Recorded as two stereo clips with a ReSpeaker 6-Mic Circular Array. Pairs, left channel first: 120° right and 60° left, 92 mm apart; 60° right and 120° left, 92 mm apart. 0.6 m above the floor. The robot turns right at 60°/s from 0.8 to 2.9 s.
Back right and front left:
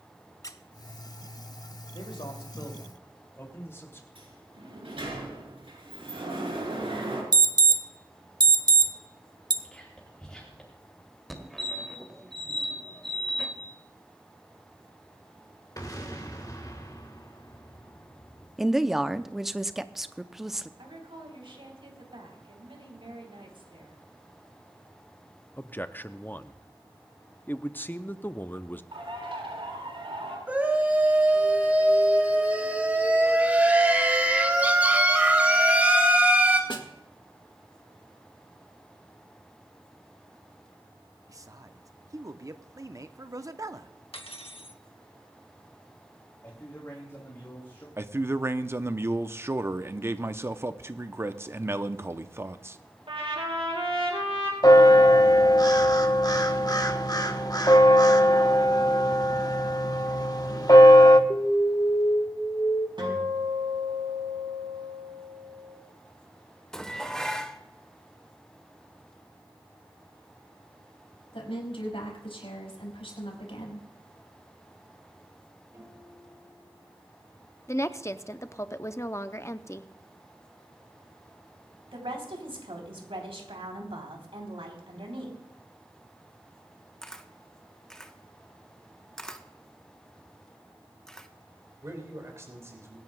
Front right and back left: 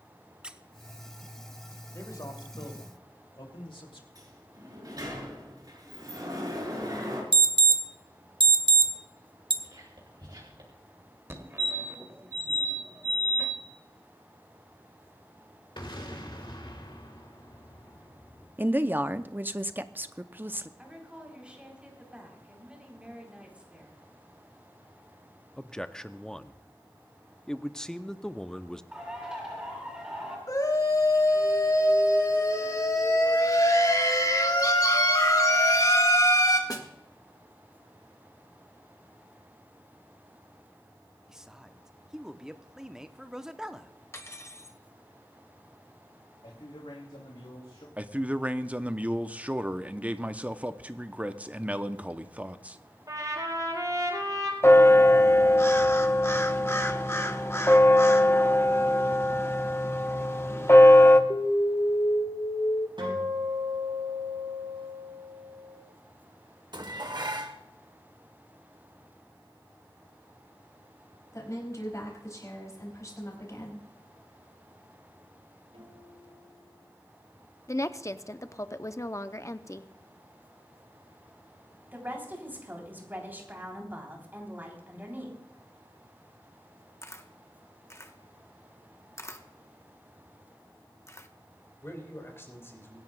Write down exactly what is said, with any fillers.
They resolved to kill them. Open the subscribe. In the yard, which was kept scrupulously. I recall your shanty at the back and many merry nights there. Objection one. It would seem that the woman was. Besides, he will be a playmate for Rosabella. I threw the reins on the mule's shoulder. I threw the reins on the mule's shoulder and gave myself up to regrets and melancholy thoughts. But men drew back the chairs and pushed them up again. The next instant, the pulpit was no longer empty. The rest of his coat is reddish-brown above and light underneath. Where do your excellencies weep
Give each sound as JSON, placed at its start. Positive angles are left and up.
{"t": 0.4, "sound": "a squeak", "azimuth_deg": -160, "distance_m": 0.6}
{"t": 1.9, "sound": "a man speaking", "azimuth_deg": -115, "distance_m": 2.5}
{"t": 4.2, "sound": "a sliding door", "azimuth_deg": 75, "distance_m": 4.5}
{"t": 7.3, "sound": "an alarm", "azimuth_deg": 95, "distance_m": 1.2}
{"t": 9.6, "sound": "whispering", "azimuth_deg": 160, "distance_m": 2.5}
{"t": 11.3, "sound": "a fire alarm", "azimuth_deg": 150, "distance_m": 1.7}
{"t": 15.8, "sound": "an explosion", "azimuth_deg": -75, "distance_m": 2.5}
{"t": 18.6, "sound": "a woman speaking", "azimuth_deg": 135, "distance_m": 0.6}
{"t": 20.8, "sound": "a woman speaking", "azimuth_deg": 45, "distance_m": 4.0}
{"t": 25.6, "sound": "a man speaking", "azimuth_deg": -130, "distance_m": 0.5}
{"t": 28.9, "sound": "a bird", "azimuth_deg": 40, "distance_m": 7.5}
{"t": 30.5, "sound": "a scream", "azimuth_deg": -15, "distance_m": 3.0}
{"t": 36.7, "sound": "a snare drum", "azimuth_deg": -100, "distance_m": 1.6}
{"t": 41.3, "sound": "a man speaking", "azimuth_deg": 40, "distance_m": 0.8}
{"t": 44.1, "sound": "cutlery clinking", "azimuth_deg": -120, "distance_m": 1.3}
{"t": 46.4, "sound": "a man speaking", "azimuth_deg": -60, "distance_m": 2.5}
{"t": 48.0, "sound": "a man speaking", "azimuth_deg": 65, "distance_m": 0.7}
{"t": 53.1, "sound": "a trumpet", "azimuth_deg": 70, "distance_m": 3.0}
{"t": 54.6, "sound": "a bell", "azimuth_deg": -105, "distance_m": 1.0}
{"t": 61.3, "sound": "an alarm", "azimuth_deg": -75, "distance_m": 1.9}
{"t": 63.0, "sound": "a guitar", "azimuth_deg": 90, "distance_m": 6.0}
{"t": 66.7, "sound": "dishes clattering", "azimuth_deg": 155, "distance_m": 1.2}
{"t": 71.3, "sound": "a woman speaking", "azimuth_deg": -115, "distance_m": 5.5}
{"t": 75.7, "sound": "a guitar", "azimuth_deg": 120, "distance_m": 7.5}
{"t": 77.7, "sound": "a woman speaking", "azimuth_deg": -85, "distance_m": 0.7}
{"t": 81.9, "sound": "a woman speaking", "azimuth_deg": 50, "distance_m": 3.5}
{"t": 87.0, "sound": "a camera shutter", "azimuth_deg": -40, "distance_m": 1.0}
{"t": 91.8, "sound": "a man speaking", "azimuth_deg": 0, "distance_m": 3.5}